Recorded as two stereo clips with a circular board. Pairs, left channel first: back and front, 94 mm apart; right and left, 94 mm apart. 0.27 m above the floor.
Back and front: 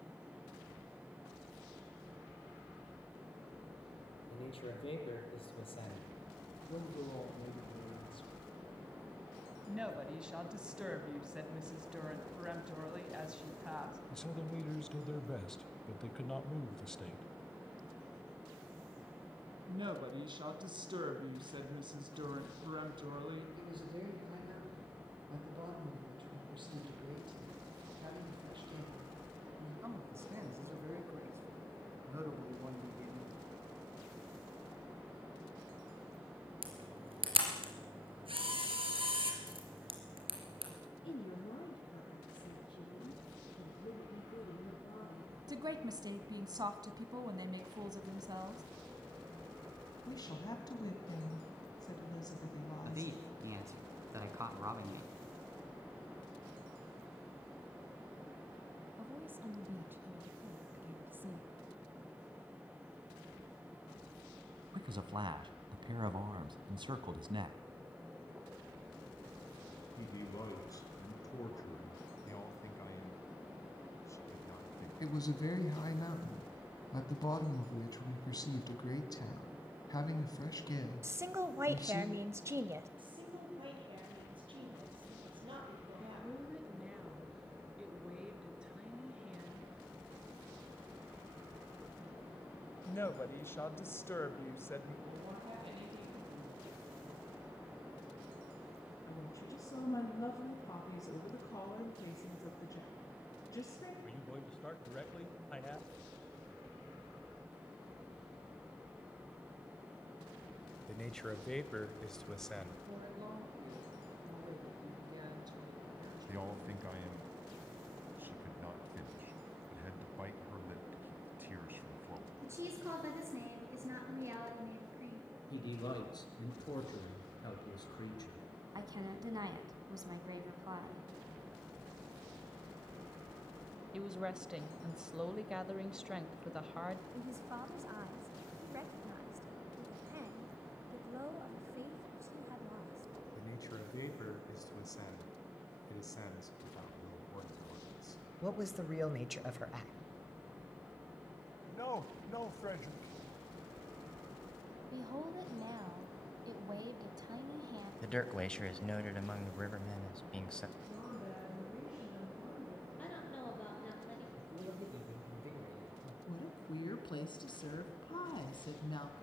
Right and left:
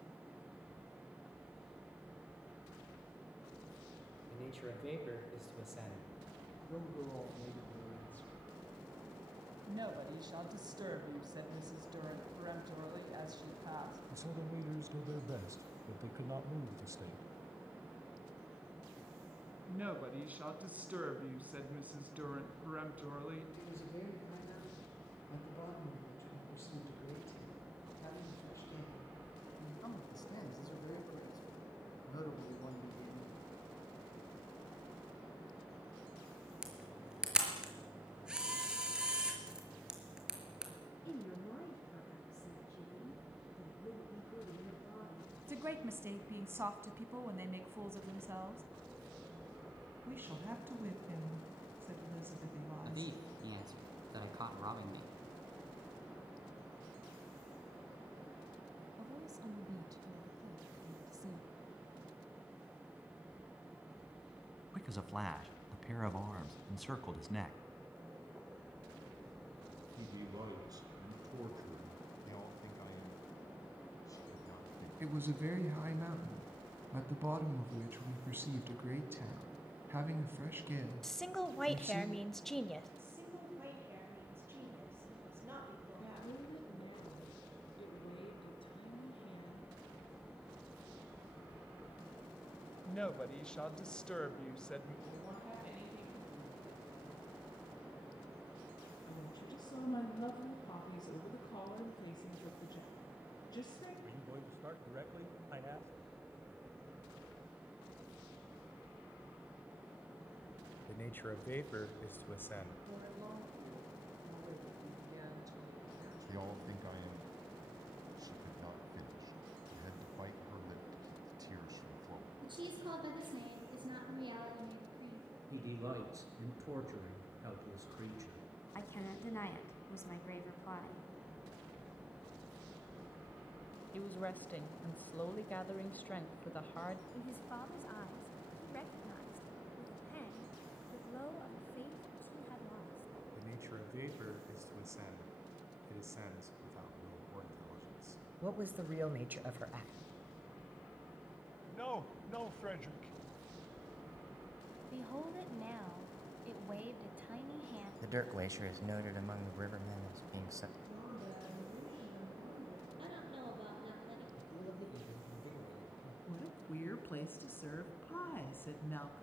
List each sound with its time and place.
4.3 s a man speaking: 175° left, 6.5 m
6.7 s a man speaking: 165° right, 6.5 m
9.7 s a woman speaking: 80° left, 2 m
14.1 s a man speaking: 100° left, 1.5 m
19.7 s a woman speaking: 20° left, 3 m
23.6 s a man speaking: 30° right, 9 m
29.8 s a man speaking: 55° right, 3 m
36.6 s a camera shutter: 10° left, 4.5 m
41.0 s a woman speaking: 165° right, 4.5 m
45.5 s a woman speaking: 30° left, 2 m
50.1 s a woman speaking: 150° left, 2.5 m
52.9 s a man speaking: 55° left, 3 m
59.0 s a woman speaking: 60° left, 1.5 m
64.7 s a man speaking: straight ahead, 1.7 m
70.0 s a man speaking: 135° left, 4.5 m
72.2 s a man speaking: 130° right, 2 m
75.0 s a man speaking: 150° left, 2 m
81.0 s a woman speaking: 10° right, 1.5 m
83.0 s a woman speaking: 25° left, 8 m
86.0 s a woman speaking: 80° right, 4 m
92.8 s a woman speaking: 160° right, 1.6 m
95.0 s a woman speaking: 15° left, 7 m
99.1 s a woman speaking: 130° right, 3.5 m
104.0 s a man speaking: 110° left, 1.1 m
110.9 s a man speaking: 105° right, 1.1 m
112.9 s a woman speaking: 40° left, 4 m
116.3 s a man speaking: 60° left, 1.7 m
122.4 s a woman speaking: 60° left, 5.5 m
125.5 s a man speaking: 140° left, 5 m
128.8 s a woman speaking: 35° right, 2.5 m
133.9 s a woman speaking: 65° right, 1.2 m
137.1 s a woman speaking: 35° right, 1.3 m
143.3 s a man speaking: 140° left, 2.5 m
148.4 s a man speaking: 85° left, 1.4 m
151.7 s a man speaking: 165° right, 1.2 m
154.9 s a woman speaking: 20° left, 1.6 m
158.0 s a man speaking: 105° left, 1.1 m
160.8 s a woman speaking: 80° left, 5.5 m
163.0 s a woman speaking: 105° left, 8 m
164.4 s a man speaking: 55° right, 5 m
166.3 s a woman speaking: 155° right, 3 m